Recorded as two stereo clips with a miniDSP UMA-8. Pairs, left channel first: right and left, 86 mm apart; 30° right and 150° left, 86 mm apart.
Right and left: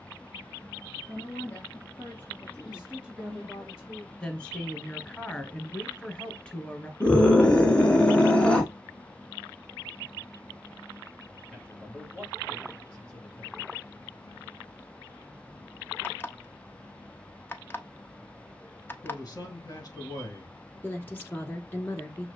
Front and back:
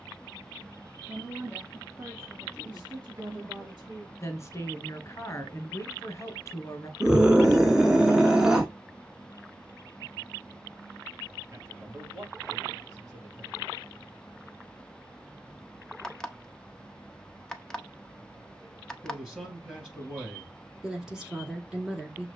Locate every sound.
1.1 s a woman speaking: 140° right, 1.7 m; by 3.6 s 160° right, 3 m
2.6 s a woman speaking: 175° right, 2.5 m
4.2 s a woman speaking: 25° right, 1.2 m
7.0 s a scream: 140° right, 1.1 m
11.5 s a man speaking: 165° right, 2.5 m
16.0 s an alarm clock: 105° right, 0.7 m
19.0 s a man speaking: 125° right, 2.5 m
20.8 s a woman speaking: 130° right, 1.7 m